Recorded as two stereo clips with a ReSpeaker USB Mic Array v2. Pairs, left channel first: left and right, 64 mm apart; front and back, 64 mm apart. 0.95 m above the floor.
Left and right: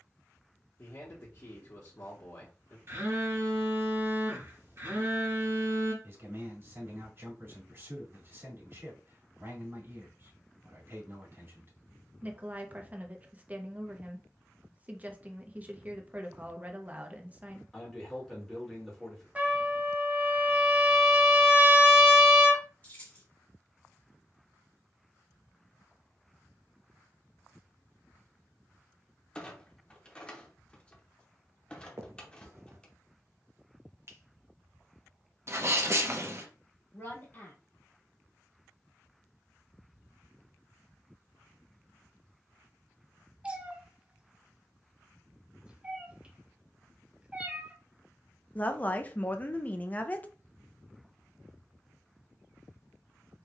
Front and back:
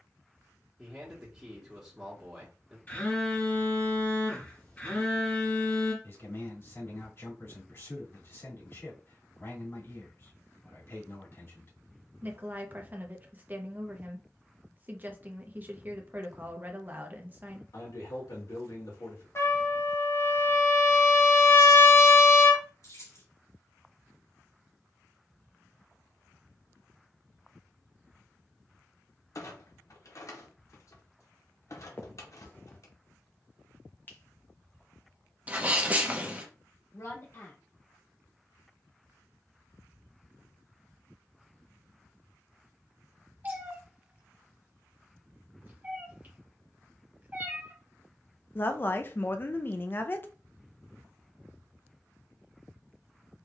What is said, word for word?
He handed the key to a small boy. His command sending out jumpers in pursuit of the descending ship rang in my ears, but I paid no attention to it. Nikolai Parfenovich was standing over him, suggesting that he should hear the protocol read aloud and sign. I am to help in building the fortification. Run at. Love life more than the meaning of it?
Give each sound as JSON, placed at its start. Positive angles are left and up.
{"t": 0.8, "sound": "a man speaking", "azimuth_deg": 110, "distance_m": 1.2}
{"t": 2.9, "sound": "a phone buzzing", "azimuth_deg": -60, "distance_m": 1.4}
{"t": 6.0, "sound": "a man speaking", "azimuth_deg": -45, "distance_m": 2.0}
{"t": 12.2, "sound": "a woman speaking", "azimuth_deg": -140, "distance_m": 0.7}
{"t": 17.7, "sound": "a man speaking", "azimuth_deg": 5, "distance_m": 2.0}
{"t": 19.4, "sound": "a trumpet", "azimuth_deg": -30, "distance_m": 0.7}
{"t": 22.8, "sound": "keys jangling", "azimuth_deg": 25, "distance_m": 2.5}
{"t": 29.4, "sound": "a clunk", "azimuth_deg": 20, "distance_m": 0.8}
{"t": 32.0, "sound": "a finger snap", "azimuth_deg": -55, "distance_m": 0.8}
{"t": 35.5, "sound": "a sneeze", "azimuth_deg": -120, "distance_m": 1.0}
{"t": 36.9, "sound": "a woman speaking", "azimuth_deg": 35, "distance_m": 1.7}
{"t": 43.4, "sound": "a cat meowing", "azimuth_deg": -145, "distance_m": 0.9}
{"t": 48.5, "sound": "a woman speaking", "azimuth_deg": 40, "distance_m": 0.5}